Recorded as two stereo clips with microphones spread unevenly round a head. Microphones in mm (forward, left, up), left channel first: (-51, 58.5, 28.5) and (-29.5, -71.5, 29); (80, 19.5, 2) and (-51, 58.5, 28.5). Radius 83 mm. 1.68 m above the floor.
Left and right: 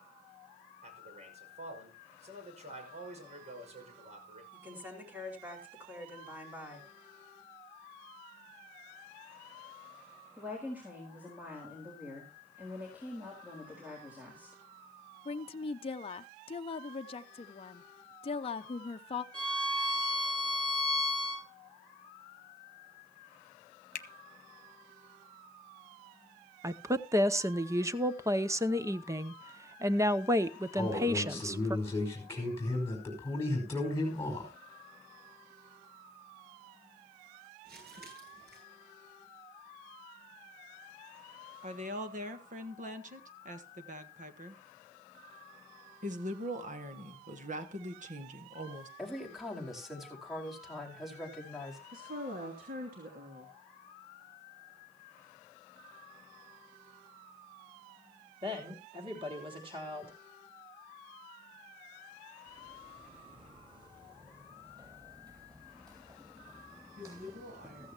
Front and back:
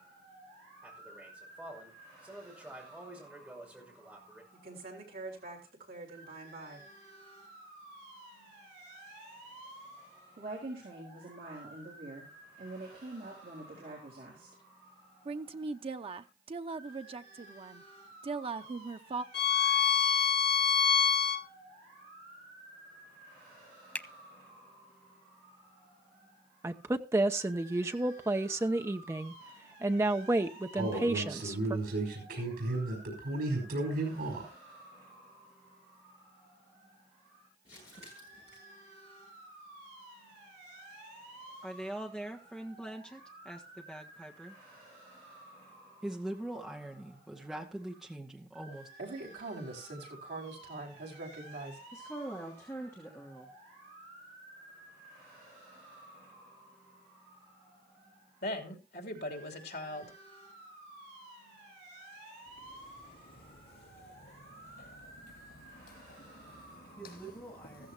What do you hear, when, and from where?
0.8 s a man speaking: 115° right, 6 m
4.5 s a woman speaking: 160° right, 5 m
10.4 s a woman speaking: 155° right, 4.5 m
15.2 s a woman speaking: 135° left, 0.6 m
19.3 s a violin: 20° right, 1.9 m
23.9 s a finger snap: 70° left, 0.9 m
26.6 s a woman speaking: 140° right, 0.7 m
30.8 s a man speaking: 170° left, 5 m
37.6 s crumpling: 70° right, 9.5 m
41.6 s a woman speaking: 105° right, 1.5 m
46.0 s a woman speaking: 110° right, 1.9 m
49.0 s a woman speaking: 170° right, 5 m
51.9 s a woman speaking: 95° right, 2.5 m
58.4 s a woman speaking: 20° right, 3 m
62.5 s footsteps: 35° right, 2 m; by 68.0 s 5° right, 5 m
67.0 s a woman speaking: 90° right, 9 m